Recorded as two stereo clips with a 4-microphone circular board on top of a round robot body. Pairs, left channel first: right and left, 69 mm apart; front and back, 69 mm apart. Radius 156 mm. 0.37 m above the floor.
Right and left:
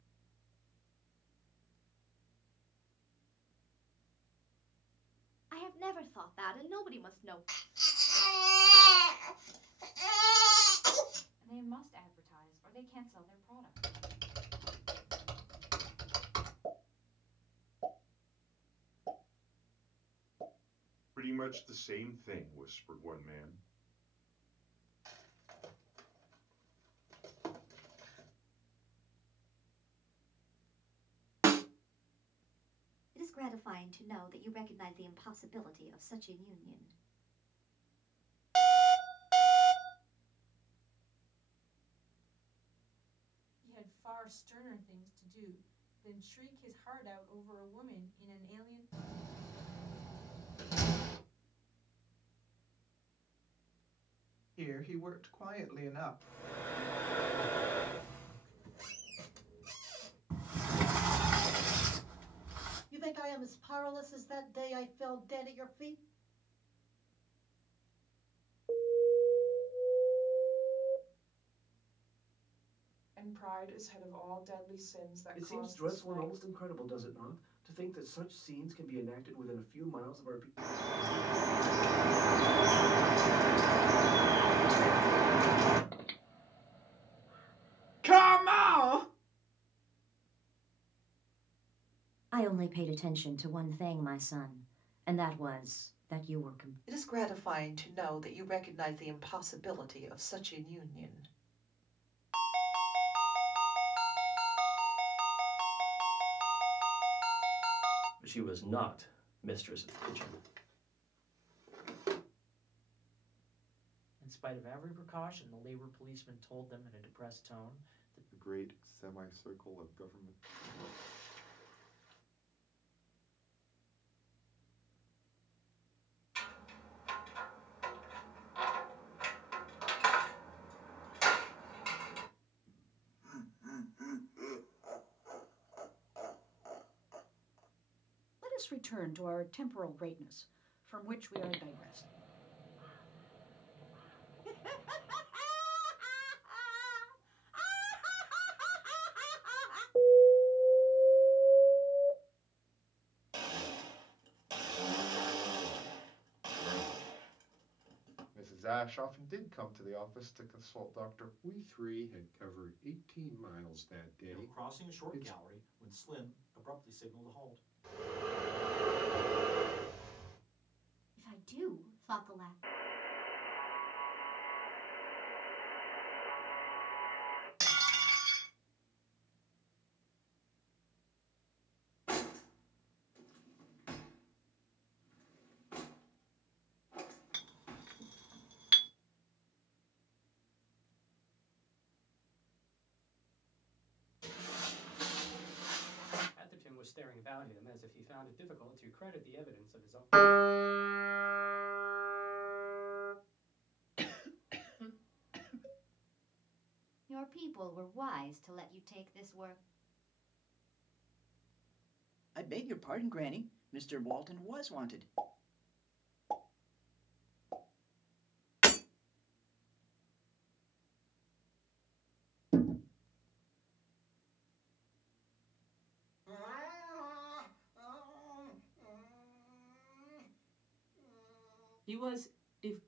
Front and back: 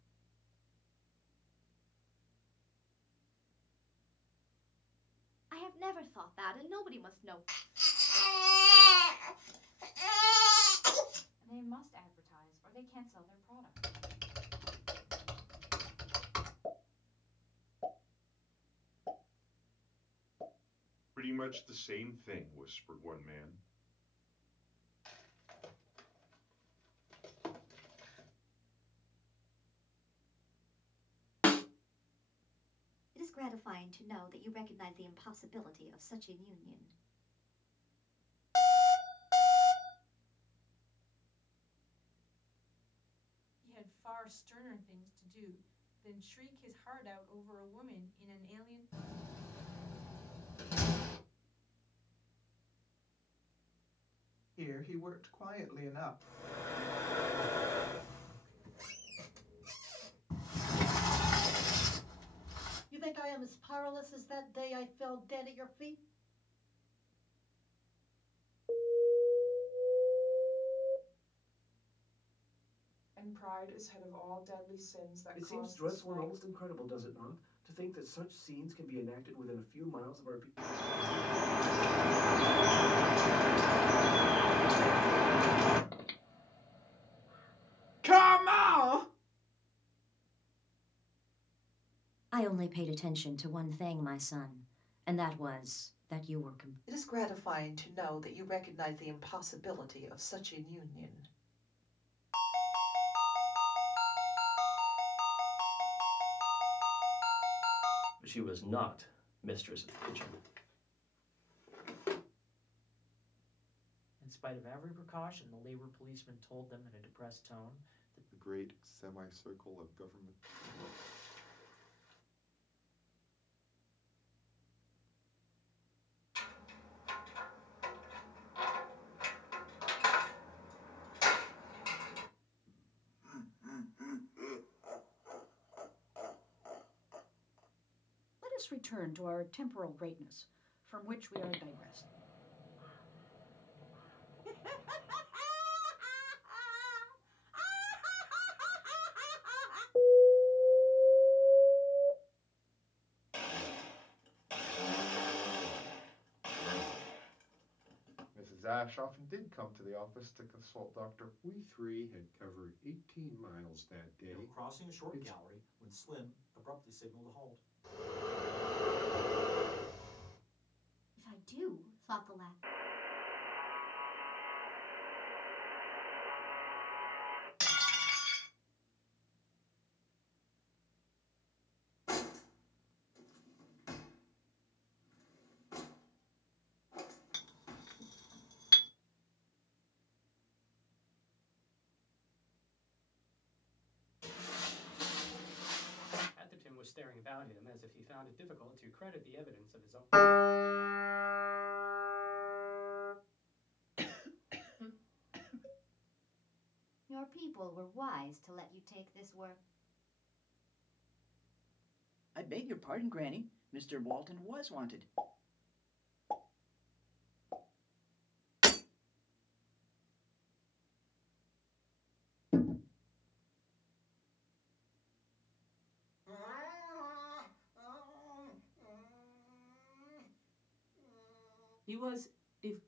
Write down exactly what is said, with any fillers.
I have never thought that, and nobody must know. They must advertise, or they can't sell their product. Pretty much the same thing, whispered one man. It is gratifying to know that you recognize the impossibility of such a union. He had far sterner things to do than shriek his heart out over a woman in an alien... Here he worked quietly enough. You think I am as powerless as that day I fell dead at your feet? And pride is head of all deadly sins that cause... It seems dreadful and almost incredible, does it not? To think that such scenes can be enacted within a few miles of our people. Come on! I only paid attention to one thing, my son, and that was that you were... Com- it is gratifying to know that you recognize the impossibility of such a union. She was not mistress of the kitchen. In spite of every precaution, the labor policeman told them in a depressed tone that the great semicircle of government... Let us return to our temporal greatness, from which we are digressed. Missus Ash often did come to the office to consult Doctor We three had covered eighteen miles that day. They were crossing a short it's... gallery when Slim abruptly signaled a halt. If I do, thought the lad. Atherton was staring about him as if he found it difficult to credit the evidence of his own. Your people were wise to let you take this work. I beg your pardon, Granny. Mister Walton was wanted. He was, if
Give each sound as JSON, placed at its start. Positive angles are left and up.
{"t": 5.5, "sound": "a woman speaking", "azimuth_deg": -130, "distance_m": 0.8}
{"t": 7.5, "sound": "a baby crying", "azimuth_deg": -55, "distance_m": 1.1}
{"t": 11.4, "sound": "a woman speaking", "azimuth_deg": 25, "distance_m": 1.9}
{"t": 13.8, "sound": "typing on a keyboard", "azimuth_deg": 100, "distance_m": 1.1}
{"t": 16.6, "sound": "a pop", "azimuth_deg": 90, "distance_m": 1.1}
{"t": 21.2, "sound": "a man speaking", "azimuth_deg": 105, "distance_m": 1.4}
{"t": 25.1, "sound": "a rattle", "azimuth_deg": 75, "distance_m": 1.0}
{"t": 31.4, "sound": "a snare drum", "azimuth_deg": 60, "distance_m": 0.8}
{"t": 33.1, "sound": "a woman speaking", "azimuth_deg": 65, "distance_m": 1.4}
{"t": 38.5, "sound": "an alarm", "azimuth_deg": -10, "distance_m": 0.7}
{"t": 43.6, "sound": "a woman speaking", "azimuth_deg": 95, "distance_m": 1.4}
{"t": 48.9, "sound": "a door slam", "azimuth_deg": -50, "distance_m": 1.6}
{"t": 54.6, "sound": "a woman speaking", "azimuth_deg": -10, "distance_m": 1.8}
{"t": 56.2, "sound": "breathing", "azimuth_deg": -35, "distance_m": 0.9}
{"t": 58.5, "sound": "a squeak", "azimuth_deg": 130, "distance_m": 0.6}
{"t": 60.3, "sound": "a sliding door", "azimuth_deg": 25, "distance_m": 1.4}
{"t": 62.9, "sound": "a man speaking", "azimuth_deg": 60, "distance_m": 1.6}
{"t": 68.7, "sound": "an alarm", "azimuth_deg": -145, "distance_m": 1.1}
{"t": 73.2, "sound": "a woman speaking", "azimuth_deg": 10, "distance_m": 1.9}
{"t": 75.3, "sound": "a man speaking", "azimuth_deg": -15, "distance_m": 1.7}
{"t": 80.6, "sound": "dripping", "azimuth_deg": 100, "distance_m": 1.2}
{"t": 85.9, "sound": "breathing", "azimuth_deg": -35, "distance_m": 1.5}
{"t": 88.0, "sound": "a shout", "azimuth_deg": 135, "distance_m": 0.9}
{"t": 92.3, "sound": "a woman speaking", "azimuth_deg": 90, "distance_m": 0.8}
{"t": 96.9, "sound": "a woman speaking", "azimuth_deg": 10, "distance_m": 1.6}
{"t": 102.3, "sound": "a ringtone", "azimuth_deg": 25, "distance_m": 0.8}
{"t": 108.2, "sound": "a man speaking", "azimuth_deg": -50, "distance_m": 1.3}
{"t": 109.9, "sound": "a drawer", "azimuth_deg": 55, "distance_m": 0.9}
{"t": 114.2, "sound": "a man speaking", "azimuth_deg": 45, "distance_m": 1.3}
{"t": 118.3, "sound": "a man speaking", "azimuth_deg": -100, "distance_m": 0.8}
{"t": 120.4, "sound": "a splash", "azimuth_deg": -30, "distance_m": 1.6}
{"t": 126.3, "sound": "scissors", "azimuth_deg": -5, "distance_m": 1.2}
{"t": 132.7, "sound": "laughter", "azimuth_deg": -55, "distance_m": 1.4}
{"t": 138.4, "sound": "a woman speaking", "azimuth_deg": -40, "distance_m": 0.8}
{"t": 141.3, "sound": "breathing", "azimuth_deg": 25, "distance_m": 0.8}
{"t": 144.4, "sound": "laughter", "azimuth_deg": -155, "distance_m": 1.6}
{"t": 149.9, "sound": "an alarm", "azimuth_deg": 35, "distance_m": 1.8}
{"t": 153.3, "sound": "a blender", "azimuth_deg": 75, "distance_m": 1.0}
{"t": 158.3, "sound": "a man speaking", "azimuth_deg": 175, "distance_m": 1.1}
{"t": 161.4, "sound": "a man speaking", "azimuth_deg": -15, "distance_m": 1.4}
{"t": 164.3, "sound": "a man speaking", "azimuth_deg": -25, "distance_m": 1.8}
{"t": 167.8, "sound": "breathing", "azimuth_deg": 15, "distance_m": 1.4}
{"t": 171.2, "sound": "a woman speaking", "azimuth_deg": 20, "distance_m": 2.0}
{"t": 172.6, "sound": "a buzzer", "azimuth_deg": -125, "distance_m": 0.5}
{"t": 177.6, "sound": "dishes clattering", "azimuth_deg": 110, "distance_m": 1.1}
{"t": 182.1, "sound": "cutlery clinking", "azimuth_deg": -25, "distance_m": 1.0}
{"t": 187.3, "sound": "a clink", "azimuth_deg": 20, "distance_m": 1.0}
{"t": 194.2, "sound": "footsteps", "azimuth_deg": -60, "distance_m": 0.8}
{"t": 196.4, "sound": "a man speaking", "azimuth_deg": -60, "distance_m": 1.1}
{"t": 200.1, "sound": "a piano", "azimuth_deg": -5, "distance_m": 1.2}
{"t": 204.0, "sound": "a cough", "azimuth_deg": -145, "distance_m": 1.1}
{"t": 205.6, "sound": "a cowbell", "azimuth_deg": 10, "distance_m": 1.9}
{"t": 207.1, "sound": "a woman speaking", "azimuth_deg": 20, "distance_m": 1.1}
{"t": 212.3, "sound": "a man speaking", "azimuth_deg": -160, "distance_m": 0.8}
{"t": 214.1, "sound": "a pop", "azimuth_deg": 20, "distance_m": 1.0}
{"t": 218.6, "sound": "breaking glass", "azimuth_deg": -155, "distance_m": 0.6}
{"t": 222.5, "sound": "a thud", "azimuth_deg": 70, "distance_m": 1.1}
{"t": 226.3, "sound": "crying", "azimuth_deg": -5, "distance_m": 1.7}
{"t": 231.9, "sound": "a man speaking", "azimuth_deg": 170, "distance_m": 1.1}